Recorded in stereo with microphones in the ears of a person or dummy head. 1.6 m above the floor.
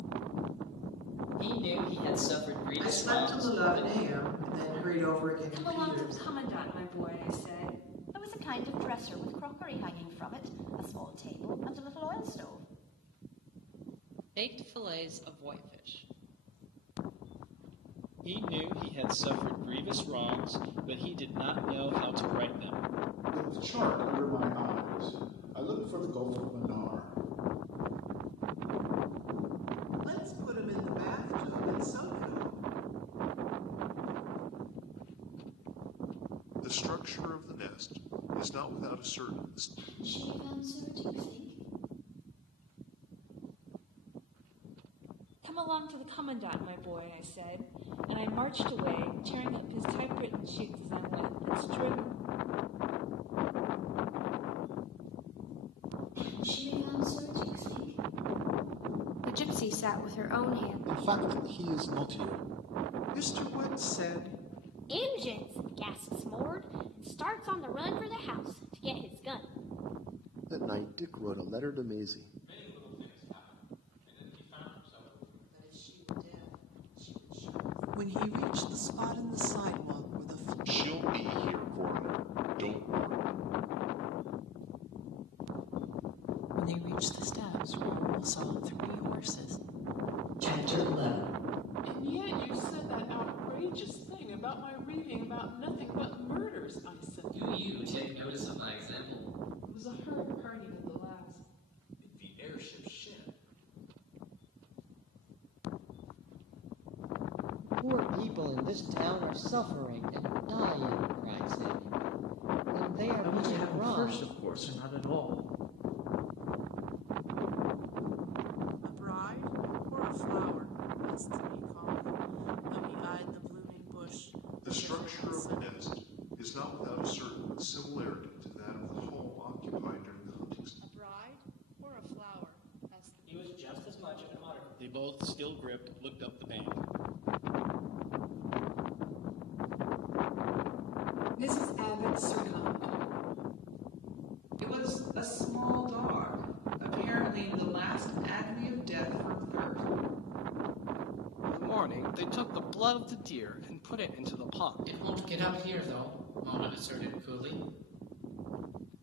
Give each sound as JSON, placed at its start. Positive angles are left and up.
{"t": 1.4, "sound": "a man speaking", "side_deg": 70, "distance_m": 3.0}
{"t": 2.8, "sound": "a woman speaking", "side_deg": -80, "distance_m": 5.0}
{"t": 5.5, "sound": "a woman speaking", "side_deg": 75, "distance_m": 4.0}
{"t": 8.1, "sound": "a woman speaking", "side_deg": 20, "distance_m": 1.9}
{"t": 14.4, "sound": "a woman speaking", "side_deg": -45, "distance_m": 0.8}
{"t": 18.2, "sound": "a man speaking", "side_deg": -40, "distance_m": 0.8}
{"t": 23.3, "sound": "a man speaking", "side_deg": -25, "distance_m": 4.0}
{"t": 30.0, "sound": "a woman speaking", "side_deg": -75, "distance_m": 1.8}
{"t": 36.6, "sound": "a man speaking", "side_deg": 80, "distance_m": 1.0}
{"t": 39.8, "sound": "a woman speaking", "side_deg": 15, "distance_m": 5.0}
{"t": 45.4, "sound": "a woman speaking", "side_deg": -30, "distance_m": 0.8}
{"t": 56.2, "sound": "a woman speaking", "side_deg": -15, "distance_m": 7.0}
{"t": 59.3, "sound": "a woman speaking", "side_deg": 75, "distance_m": 1.5}
{"t": 60.9, "sound": "a man speaking", "side_deg": -30, "distance_m": 0.7}
{"t": 63.1, "sound": "a woman speaking", "side_deg": 70, "distance_m": 1.4}
{"t": 64.9, "sound": "a woman speaking", "side_deg": 0, "distance_m": 0.9}
{"t": 70.5, "sound": "a man speaking", "side_deg": -15, "distance_m": 0.5}
{"t": 72.4, "sound": "a man speaking", "side_deg": 25, "distance_m": 7.0}
{"t": 75.5, "sound": "a woman speaking", "side_deg": -50, "distance_m": 6.0}
{"t": 78.0, "sound": "a woman speaking", "side_deg": -65, "distance_m": 0.8}
{"t": 80.7, "sound": "a man speaking", "side_deg": -35, "distance_m": 1.3}
{"t": 86.6, "sound": "a woman speaking", "side_deg": 70, "distance_m": 1.0}
{"t": 90.4, "sound": "a man speaking", "side_deg": -40, "distance_m": 8.0}
{"t": 91.9, "sound": "a woman speaking", "side_deg": 40, "distance_m": 2.0}
{"t": 97.3, "sound": "a man speaking", "side_deg": -75, "distance_m": 9.5}
{"t": 99.7, "sound": "a woman speaking", "side_deg": 70, "distance_m": 2.5}
{"t": 102.0, "sound": "a man speaking", "side_deg": 50, "distance_m": 3.0}
{"t": 107.6, "sound": "a man speaking", "side_deg": -40, "distance_m": 0.6}
{"t": 113.2, "sound": "a woman speaking", "side_deg": 60, "distance_m": 1.3}
{"t": 118.8, "sound": "a woman speaking", "side_deg": -65, "distance_m": 0.7}
{"t": 124.7, "sound": "a man speaking", "side_deg": 75, "distance_m": 2.5}
{"t": 130.8, "sound": "a woman speaking", "side_deg": -45, "distance_m": 0.8}
{"t": 133.3, "sound": "a man speaking", "side_deg": 60, "distance_m": 6.0}
{"t": 134.8, "sound": "a man speaking", "side_deg": -50, "distance_m": 0.6}
{"t": 141.4, "sound": "a woman speaking", "side_deg": 45, "distance_m": 2.0}
{"t": 144.6, "sound": "a woman speaking", "side_deg": -45, "distance_m": 3.5}
{"t": 151.4, "sound": "a man speaking", "side_deg": 70, "distance_m": 0.7}
{"t": 154.9, "sound": "a man speaking", "side_deg": -60, "distance_m": 2.5}